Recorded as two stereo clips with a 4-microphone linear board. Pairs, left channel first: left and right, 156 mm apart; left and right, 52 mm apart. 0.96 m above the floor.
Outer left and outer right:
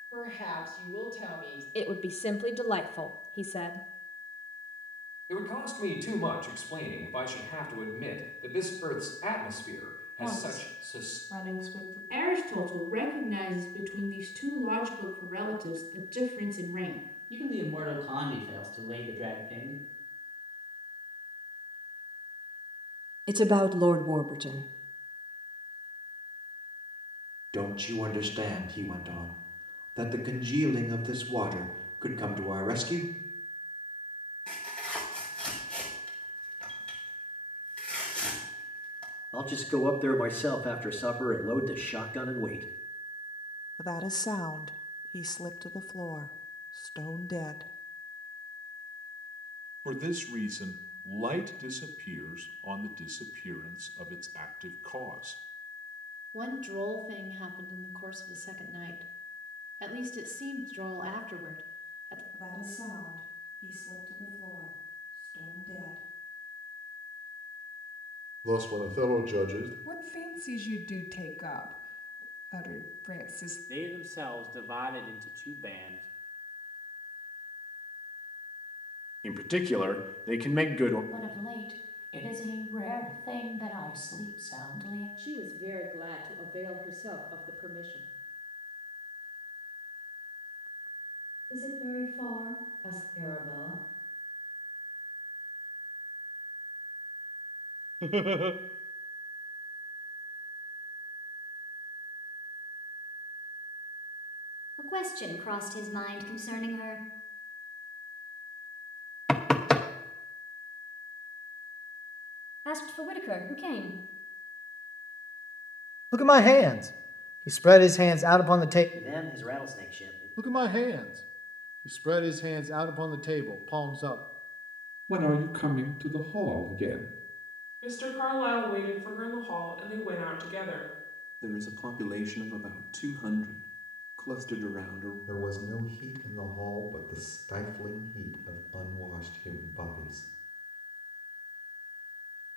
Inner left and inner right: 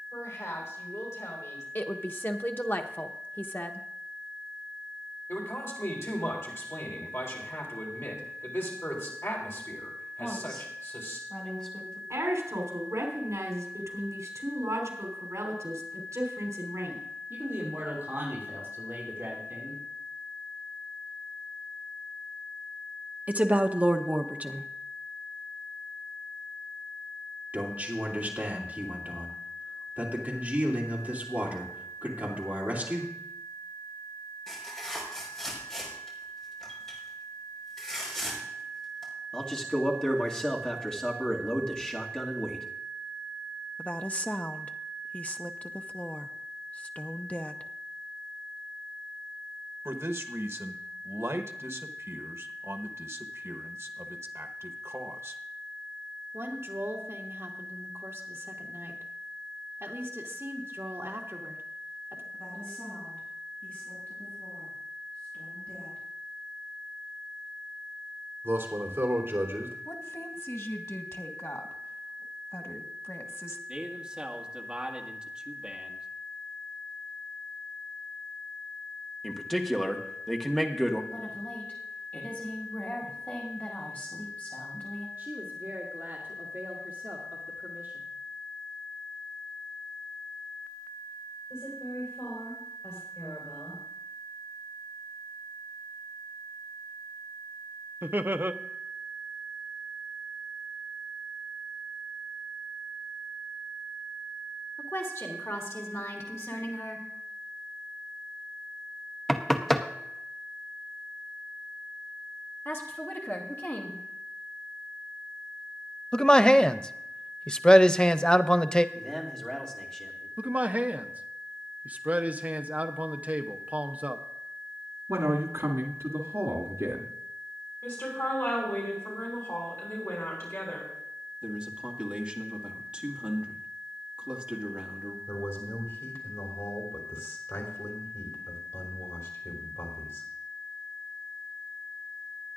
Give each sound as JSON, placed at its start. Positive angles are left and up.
{"t": 0.1, "sound": "a woman speaking", "side_deg": 70, "distance_m": 5.0}
{"t": 1.8, "sound": "a woman speaking", "side_deg": 40, "distance_m": 0.9}
{"t": 5.3, "sound": "a man speaking", "side_deg": 60, "distance_m": 4.0}
{"t": 10.2, "sound": "a woman speaking", "side_deg": 15, "distance_m": 4.5}
{"t": 12.1, "sound": "a woman speaking", "side_deg": -80, "distance_m": 3.5}
{"t": 17.3, "sound": "a man speaking", "side_deg": -45, "distance_m": 7.0}
{"t": 23.3, "sound": "a woman speaking", "side_deg": -30, "distance_m": 0.9}
{"t": 27.5, "sound": "a man speaking", "side_deg": -30, "distance_m": 2.5}
{"t": 34.5, "sound": "tearing paper", "side_deg": 5, "distance_m": 4.5}
{"t": 39.3, "sound": "a man speaking", "side_deg": 10, "distance_m": 2.0}
{"t": 43.8, "sound": "a woman speaking", "side_deg": 25, "distance_m": 0.7}
{"t": 49.9, "sound": "a man speaking", "side_deg": -60, "distance_m": 1.1}
{"t": 56.3, "sound": "a woman speaking", "side_deg": -60, "distance_m": 2.0}
{"t": 62.3, "sound": "a woman speaking", "side_deg": 35, "distance_m": 7.0}
{"t": 68.4, "sound": "a man speaking", "side_deg": -55, "distance_m": 3.0}
{"t": 69.8, "sound": "a woman speaking", "side_deg": 65, "distance_m": 1.4}
{"t": 73.7, "sound": "a man speaking", "side_deg": -20, "distance_m": 1.6}
{"t": 79.2, "sound": "a man speaking", "side_deg": 5, "distance_m": 1.4}
{"t": 81.1, "sound": "a woman speaking", "side_deg": 30, "distance_m": 6.0}
{"t": 85.2, "sound": "a woman speaking", "side_deg": -45, "distance_m": 2.0}
{"t": 91.5, "sound": "a woman speaking", "side_deg": 75, "distance_m": 5.0}
{"t": 98.0, "sound": "laughter", "side_deg": -45, "distance_m": 0.6}
{"t": 104.8, "sound": "a woman speaking", "side_deg": 70, "distance_m": 3.0}
{"t": 109.3, "sound": "knocking", "side_deg": 5, "distance_m": 0.8}
{"t": 112.7, "sound": "a woman speaking", "side_deg": 45, "distance_m": 2.5}
{"t": 116.1, "sound": "a man speaking", "side_deg": 20, "distance_m": 0.5}
{"t": 119.0, "sound": "a man speaking", "side_deg": 10, "distance_m": 2.5}
{"t": 120.4, "sound": "a man speaking", "side_deg": -30, "distance_m": 0.7}
{"t": 125.1, "sound": "a man speaking", "side_deg": -75, "distance_m": 2.0}
{"t": 127.8, "sound": "a woman speaking", "side_deg": 55, "distance_m": 4.5}
{"t": 131.4, "sound": "a man speaking", "side_deg": -20, "distance_m": 1.9}
{"t": 135.3, "sound": "a man speaking", "side_deg": 70, "distance_m": 3.5}